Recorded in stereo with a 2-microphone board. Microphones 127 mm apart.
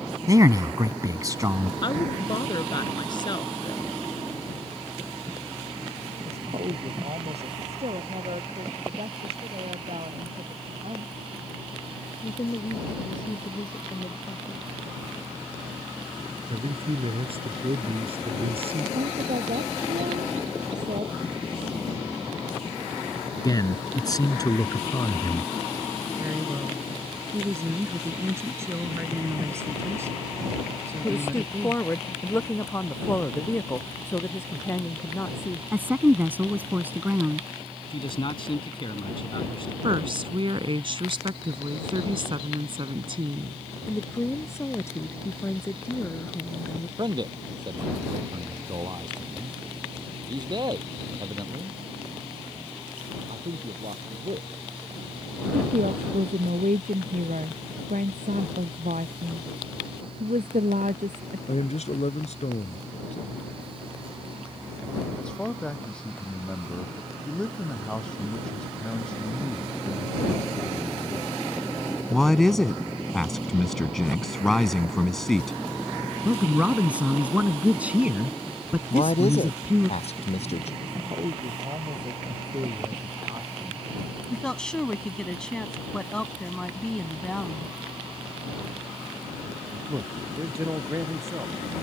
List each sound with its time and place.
0.3 s a man speaking: 30° right (ahead or behind)
1.8 s a woman speaking: 35° left (ahead or behind)
6.2 s a man speaking: 55° right (ahead or behind)
7.6 s a woman speaking: 55° right (ahead or behind)
12.2 s a woman speaking: 35° left (ahead or behind)
16.5 s a man speaking: 50° right (ahead or behind)
18.9 s a woman speaking: 70° right (ahead or behind)
23.4 s a man speaking: 30° left (ahead or behind)
26.2 s a woman speaking: 20° right (ahead or behind)
31.0 s a woman speaking: 20° left (ahead or behind)
35.7 s a woman speaking: 15° right (ahead or behind)
37.9 s a man speaking: 45° left (ahead or behind)
39.8 s a woman speaking: 45° right (ahead or behind)
43.9 s a woman speaking: 20° left (ahead or behind)
47.0 s a man speaking: 35° right (ahead or behind)
53.3 s a man speaking: 60° right (ahead or behind)
55.5 s a woman speaking: 85° right
61.5 s a man speaking: 60° left (ahead or behind)
65.2 s a man speaking: 5° left (ahead or behind)
72.1 s a man speaking: 5° left (ahead or behind)
76.2 s a man speaking: 10° right (ahead or behind)
78.9 s a man speaking: 55° left (ahead or behind)
80.8 s a man speaking: 35° right (ahead or behind)
84.3 s a woman speaking: 5° left (ahead or behind)
89.9 s a man speaking: 20° right (ahead or behind)